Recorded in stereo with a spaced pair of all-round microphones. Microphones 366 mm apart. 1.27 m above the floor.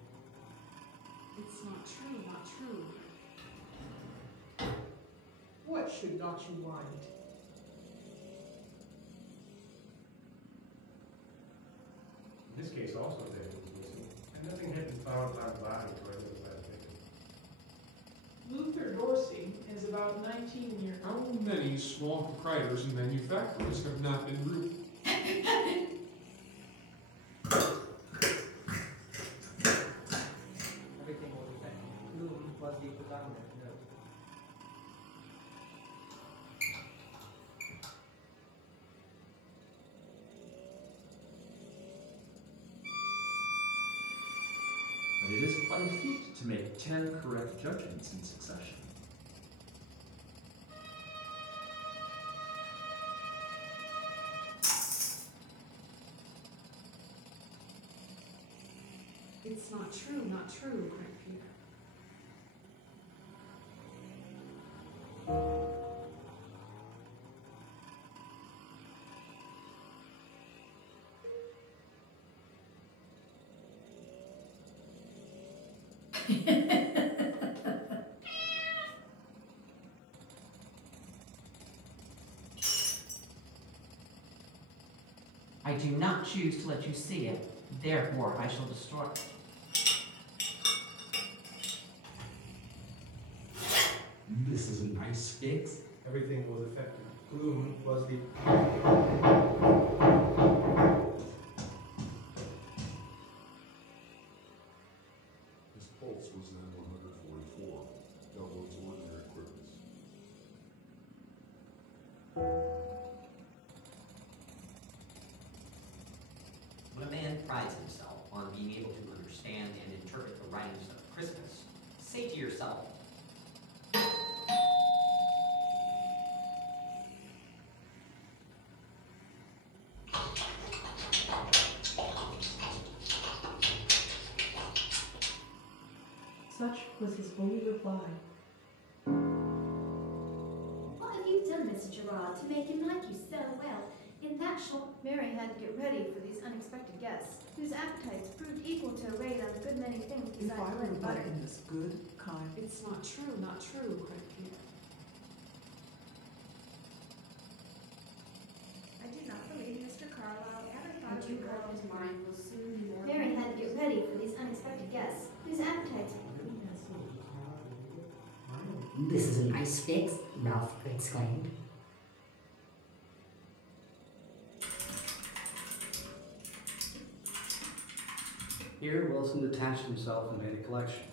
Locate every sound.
1.4 s a woman speaking: 25° right (ahead or behind), 0.7 m
3.4 s a drawer: 50° left (ahead or behind), 1.4 m
5.6 s a woman speaking: 30° right (ahead or behind), 1.1 m
12.5 s a man speaking: 40° left (ahead or behind), 1.3 m
18.4 s a woman speaking: 70° left (ahead or behind), 1.1 m
21.0 s a man speaking: 55° left (ahead or behind), 1.2 m
23.6 s a thud: 20° right (ahead or behind), 0.5 m
25.0 s breathing: 55° left (ahead or behind), 1.4 m
27.4 s chewing: 35° left (ahead or behind), 1.6 m
31.0 s a man speaking: 70° right (ahead or behind), 0.9 m
36.1 s a squeak: 45° left (ahead or behind), 1.6 m
42.8 s a violin: 25° right (ahead or behind), 0.5 m
45.2 s a man speaking: 45° right (ahead or behind), 1.0 m
50.7 s a violin: 35° right (ahead or behind), 0.5 m
54.6 s a splash: 45° left (ahead or behind), 0.8 m
59.4 s a woman speaking: 25° right (ahead or behind), 0.6 m
65.3 s a bell: 60° left (ahead or behind), 1.3 m
71.2 s a cowbell: 30° right (ahead or behind), 0.5 m
76.1 s a giggle: 45° left (ahead or behind), 0.6 m
78.2 s a cat meowing: 30° left (ahead or behind), 1.1 m
82.6 s breaking glass: 60° left (ahead or behind), 1.0 m
85.6 s a woman speaking: 60° left (ahead or behind), 1.5 m
89.2 s a rattle: 25° left (ahead or behind), 0.6 m
92.0 s a zipper: 60° left (ahead or behind), 1.2 m
94.3 s a man speaking: 15° right (ahead or behind), 0.8 m
96.0 s a man speaking: 60° left (ahead or behind), 1.3 m
98.3 s hammering: 40° left (ahead or behind), 1.5 m
101.2 s knocking: 80° left, 0.9 m
105.7 s a man speaking: 20° left (ahead or behind), 0.8 m
112.4 s a bell: 40° left (ahead or behind), 0.8 m
116.9 s a man speaking: 75° left (ahead or behind), 0.8 m
123.9 s a doorbell: 15° right (ahead or behind), 0.7 m
129.9 s chewing: 25° left (ahead or behind), 0.7 m
136.5 s a woman speaking: 45° left (ahead or behind), 1.3 m
139.1 s a piano: 15° right (ahead or behind), 0.6 m
141.0 s a woman speaking: 35° left (ahead or behind), 1.1 m
145.0 s a woman speaking: 5° left (ahead or behind), 0.7 m
150.4 s a woman speaking: 5° left (ahead or behind), 0.5 m
152.6 s a woman speaking: 20° right (ahead or behind), 0.6 m
159.0 s a woman speaking: 30° right (ahead or behind), 0.5 m
161.1 s a woman speaking: 85° left, 1.0 m
163.0 s a woman speaking: 60° left (ahead or behind), 1.3 m
166.3 s a man speaking: 45° left (ahead or behind), 1.4 m
168.9 s a man speaking: 25° left (ahead or behind), 0.7 m
174.6 s typing on a keyboard: 15° right (ahead or behind), 0.6 m
178.8 s a man speaking: 10° left (ahead or behind), 0.7 m